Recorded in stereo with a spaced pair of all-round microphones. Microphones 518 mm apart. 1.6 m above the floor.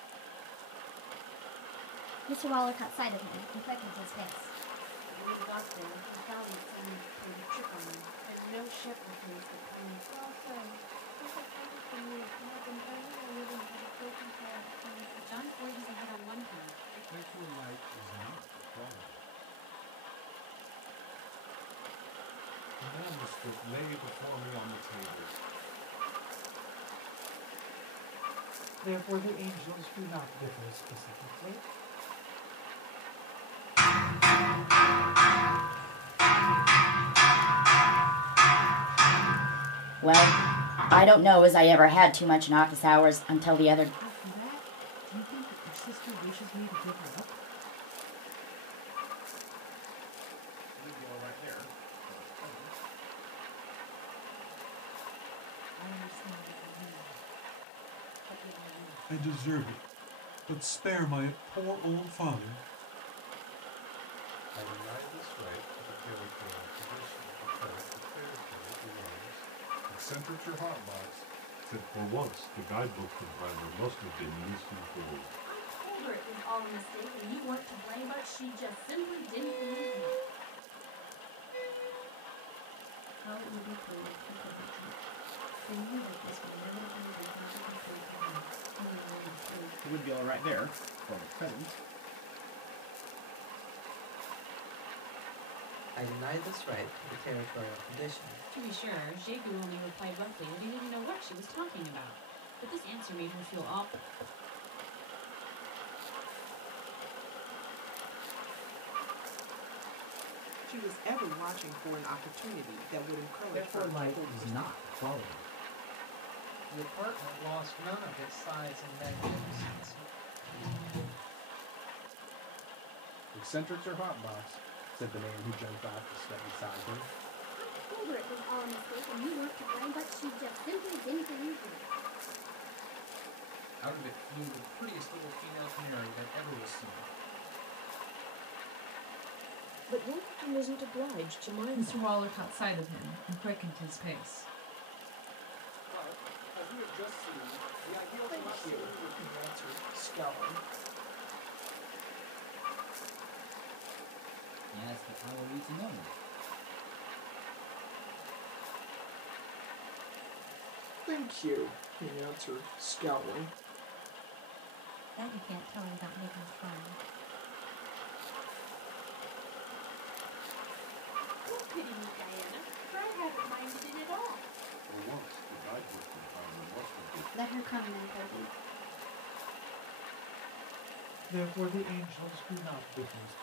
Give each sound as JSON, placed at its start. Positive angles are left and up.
{"t": 2.3, "sound": "a woman speaking", "side_deg": -15, "distance_m": 0.7}
{"t": 5.1, "sound": "a woman speaking", "side_deg": 75, "distance_m": 1.6}
{"t": 10.1, "sound": "a woman speaking", "side_deg": 70, "distance_m": 2.0}
{"t": 15.1, "sound": "a woman speaking", "side_deg": 45, "distance_m": 2.5}
{"t": 17.1, "sound": "a man speaking", "side_deg": 55, "distance_m": 2.5}
{"t": 22.8, "sound": "a man speaking", "side_deg": 65, "distance_m": 1.9}
{"t": 28.8, "sound": "a man speaking", "side_deg": 70, "distance_m": 1.8}
{"t": 33.8, "sound": "hammering", "side_deg": 55, "distance_m": 2.0}
{"t": 40.0, "sound": "a woman speaking", "side_deg": 65, "distance_m": 0.8}
{"t": 44.0, "sound": "a woman speaking", "side_deg": 30, "distance_m": 1.7}
{"t": 50.8, "sound": "a man speaking", "side_deg": 80, "distance_m": 3.0}
{"t": 55.8, "sound": "a woman speaking", "side_deg": 70, "distance_m": 1.3}
{"t": 59.1, "sound": "a man speaking", "side_deg": 55, "distance_m": 0.8}
{"t": 64.5, "sound": "a man speaking", "side_deg": 75, "distance_m": 1.6}
{"t": 69.9, "sound": "a man speaking", "side_deg": 75, "distance_m": 1.7}
{"t": 71.9, "sound": "a man speaking", "side_deg": 60, "distance_m": 2.0}
{"t": 75.5, "sound": "a woman speaking", "side_deg": 75, "distance_m": 2.5}
{"t": 79.3, "sound": "a squeak", "side_deg": 50, "distance_m": 2.5}
{"t": 83.2, "sound": "a woman speaking", "side_deg": 75, "distance_m": 3.0}
{"t": 89.8, "sound": "a man speaking", "side_deg": 25, "distance_m": 1.5}
{"t": 96.0, "sound": "a man speaking", "side_deg": -85, "distance_m": 1.0}
{"t": 98.5, "sound": "a woman speaking", "side_deg": 45, "distance_m": 1.9}
{"t": 103.9, "sound": "tapping", "side_deg": -75, "distance_m": 1.1}
{"t": 110.7, "sound": "a woman speaking", "side_deg": -35, "distance_m": 0.7}
{"t": 113.5, "sound": "a man speaking", "side_deg": 70, "distance_m": 0.8}
{"t": 116.7, "sound": "a woman speaking", "side_deg": 75, "distance_m": 2.0}
{"t": 119.0, "sound": "a drawer", "side_deg": 45, "distance_m": 1.7}
{"t": 123.3, "sound": "a man speaking", "side_deg": 10, "distance_m": 0.6}
{"t": 127.6, "sound": "a woman speaking", "side_deg": 15, "distance_m": 0.7}
{"t": 133.8, "sound": "a man speaking", "side_deg": 40, "distance_m": 1.7}
{"t": 139.9, "sound": "a woman speaking", "side_deg": -10, "distance_m": 0.8}
{"t": 141.7, "sound": "a woman speaking", "side_deg": -25, "distance_m": 1.2}
{"t": 145.9, "sound": "a man speaking", "side_deg": 75, "distance_m": 2.5}
{"t": 148.3, "sound": "a woman speaking", "side_deg": 70, "distance_m": 2.0}
{"t": 154.7, "sound": "a man speaking", "side_deg": 55, "distance_m": 2.0}
{"t": 161.1, "sound": "a woman speaking", "side_deg": -20, "distance_m": 0.7}
{"t": 165.2, "sound": "a woman speaking", "side_deg": -45, "distance_m": 1.1}
{"t": 171.5, "sound": "a woman speaking", "side_deg": 40, "distance_m": 2.0}
{"t": 174.9, "sound": "a man speaking", "side_deg": -45, "distance_m": 0.8}
{"t": 177.3, "sound": "a woman speaking", "side_deg": 80, "distance_m": 1.8}
{"t": 181.3, "sound": "a man speaking", "side_deg": 65, "distance_m": 1.2}